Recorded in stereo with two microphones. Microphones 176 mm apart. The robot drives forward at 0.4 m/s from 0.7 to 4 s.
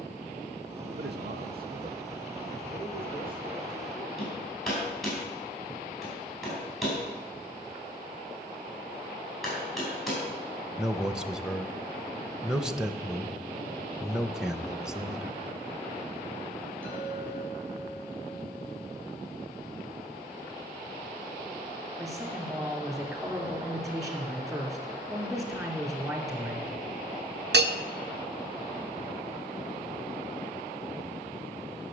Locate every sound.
1.0 s a man speaking: 80° right, 0.6 m; by 4.1 s 25° right (ahead or behind), 1.5 m
4.2 s hammering: centre (ahead or behind), 5.5 m
10.8 s a man speaking: 5° right (ahead or behind), 0.7 m
16.8 s a chime: 5° left (ahead or behind), 4.5 m
22.0 s a man speaking: 20° right (ahead or behind), 2.5 m
27.5 s a bell: 75° right (ahead or behind), 0.6 m